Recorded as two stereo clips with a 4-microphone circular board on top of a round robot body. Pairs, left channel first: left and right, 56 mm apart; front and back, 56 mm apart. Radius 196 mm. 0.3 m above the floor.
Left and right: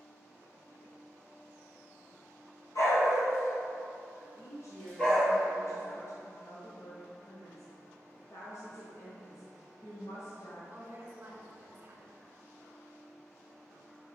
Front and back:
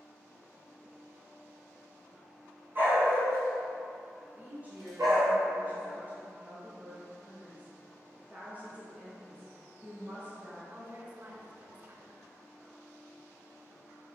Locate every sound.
2.8 s a dog barking: 125° left, 3 m; by 5.4 s 175° left, 2.5 m
4.4 s a woman speaking: 120° left, 2.5 m
10.7 s a woman speaking: 140° right, 2.5 m